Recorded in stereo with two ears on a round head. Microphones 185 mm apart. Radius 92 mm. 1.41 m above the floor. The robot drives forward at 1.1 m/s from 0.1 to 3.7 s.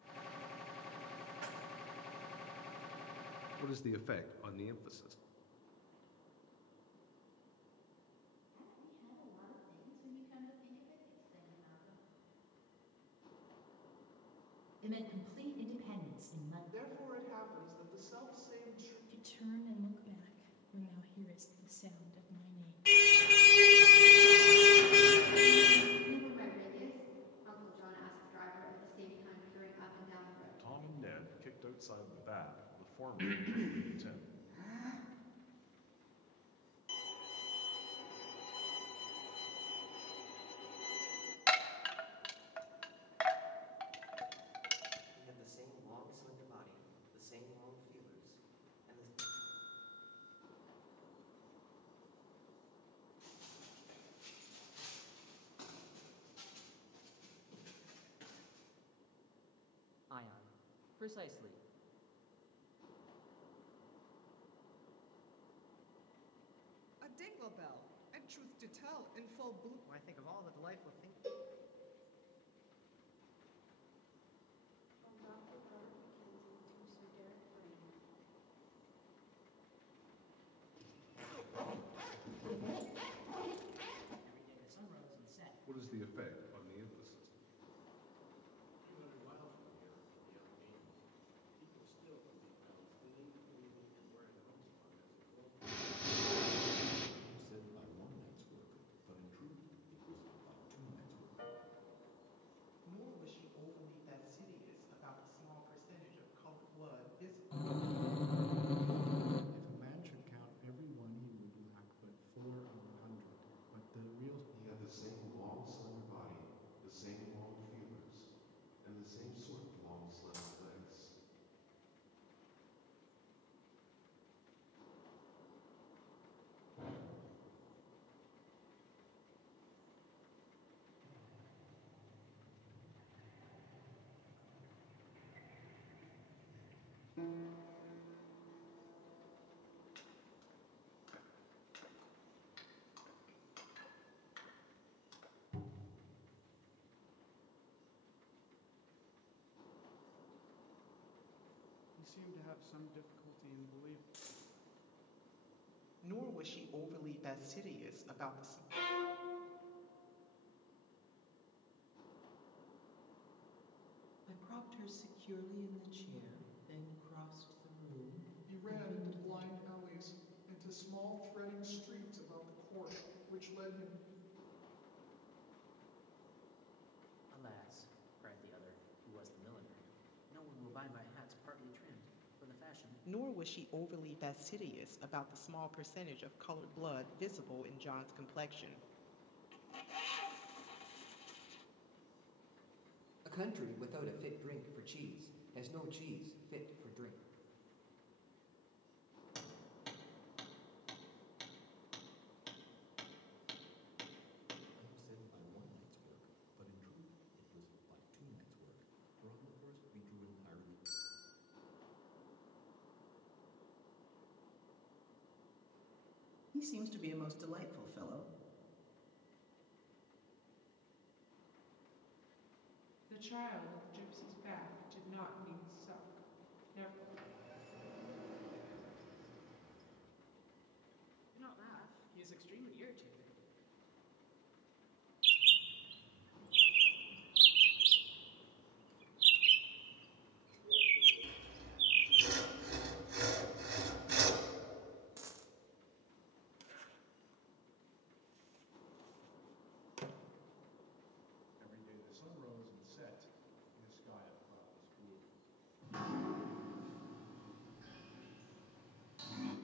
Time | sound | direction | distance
1.4 | keys jangling | 75° right (ahead or behind) | 2 m
3.6 | a man speaking | 70° left (ahead or behind) | 0.5 m
8.5 | a woman speaking | 90° left | 5 m
14.8 | a woman speaking | 55° right (ahead or behind) | 1.8 m
16.7 | a woman speaking | 20° right (ahead or behind) | 5 m
19.1 | a woman speaking | 35° left (ahead or behind) | 0.9 m
22.9 | a car horn | 45° left (ahead or behind) | 2.5 m
26.0 | a woman speaking | 65° left (ahead or behind) | 4.5 m
30.6 | a man speaking | 55° left (ahead or behind) | 1.3 m
33.2 | breathing | 5° right (ahead or behind) | 4.5 m
36.9 | a violin | 25° left (ahead or behind) | 0.7 m
41.5 | a chime | 5° left (ahead or behind) | 0.9 m
45.1 | a man speaking | 10° right (ahead or behind) | 3.5 m
49.2 | a buzzer | 80° left | 1.7 m
53.2 | running footsteps | 50° left (ahead or behind) | 6 m
60.1 | a man speaking | 20° right (ahead or behind) | 0.7 m
67.0 | a woman speaking | 50° right (ahead or behind) | 0.7 m
69.9 | a man speaking | 65° left (ahead or behind) | 0.9 m
71.2 | a cowbell | 15° right (ahead or behind) | 1.3 m
75.0 | a woman speaking | 65° left (ahead or behind) | 3.5 m
80.8 | a zipper | 5° left (ahead or behind) | 1.2 m
84.3 | a man speaking | 55° right (ahead or behind) | 2 m
85.7 | a man speaking | 10° right (ahead or behind) | 2.5 m
88.8 | a man speaking | 85° left | 4 m
95.6 | an explosion | 10° left (ahead or behind) | 1.7 m
97.2 | a man speaking | 35° left (ahead or behind) | 4.5 m
101.4 | a piano | 55° left (ahead or behind) | 2.5 m
102.8 | a woman speaking | 40° left (ahead or behind) | 6.5 m
107.5 | breathing | 25° left (ahead or behind) | 0.9 m
109.5 | a man speaking | 65° right (ahead or behind) | 1.3 m
114.5 | a man speaking | 85° left | 4.5 m
120.3 | a dropped coin | 10° left (ahead or behind) | 2.5 m
126.8 | a thud | 30° left (ahead or behind) | 5.5 m
131.0 | breathing | 15° right (ahead or behind) | 4.5 m
137.2 | a piano | 45° left (ahead or behind) | 1.0 m
139.9 | chopping | 60° left (ahead or behind) | 3 m
145.5 | a cupboard door | 50° right (ahead or behind) | 1.5 m
152.0 | a man speaking | 80° left | 0.7 m
154.1 | a dropped coin | 30° left (ahead or behind) | 6.5 m
156.0 | a woman speaking | centre (ahead or behind) | 1.8 m
158.7 | a violin | 75° left (ahead or behind) | 4 m
164.3 | a woman speaking | 55° left (ahead or behind) | 2.5 m
168.5 | a woman speaking | 85° left | 3.5 m
172.9 | a whoosh | 10° left (ahead or behind) | 2 m
177.3 | a man speaking | 15° left (ahead or behind) | 1.5 m
183.1 | a woman speaking | 30° left (ahead or behind) | 0.5 m
189.5 | a bird | 30° left (ahead or behind) | 0.5 m
193.2 | a man speaking | 25° right (ahead or behind) | 1.3 m
199.3 | hammering | centre (ahead or behind) | 2.5 m
204.8 | a man speaking | 45° right (ahead or behind) | 2 m
210.8 | a bell | 85° left | 4 m
216.5 | a man speaking | 10° right (ahead or behind) | 1.8 m
223.1 | a woman speaking | 40° left (ahead or behind) | 3.5 m
227.0 | a sliding door | centre (ahead or behind) | 2 m
231.3 | a woman speaking | 60° left (ahead or behind) | 1.5 m
235.2 | a bird | 70° right (ahead or behind) | 0.6 m
241.2 | sawing | 50° right (ahead or behind) | 1.4 m
245.2 | a dropped coin | 15° right (ahead or behind) | 0.7 m
246.6 | a zipper | 30° right (ahead or behind) | 0.7 m
251.6 | a man speaking | 55° right (ahead or behind) | 2.0 m
255.8 | dripping | 10° right (ahead or behind) | 3 m